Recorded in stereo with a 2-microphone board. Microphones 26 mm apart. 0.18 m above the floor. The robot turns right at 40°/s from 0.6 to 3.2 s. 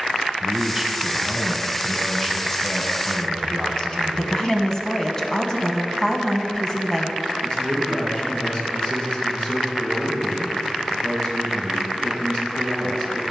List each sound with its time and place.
0.4 s a man speaking: 40° right, 1.1 m; by 4.6 s 60° left, 1.1 m
4.2 s a woman speaking: 20° left (ahead or behind), 1.0 m
7.4 s a man speaking: 25° left (ahead or behind), 2.5 m